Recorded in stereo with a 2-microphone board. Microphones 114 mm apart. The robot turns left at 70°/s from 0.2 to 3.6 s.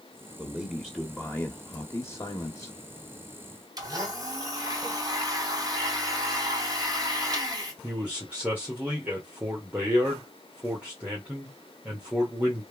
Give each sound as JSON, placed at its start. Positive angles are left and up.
{"t": 0.4, "sound": "a man speaking", "side_deg": -20, "distance_m": 1.2}
{"t": 3.8, "sound": "a blender", "side_deg": -35, "distance_m": 2.5}
{"t": 7.8, "sound": "a man speaking", "side_deg": -15, "distance_m": 1.6}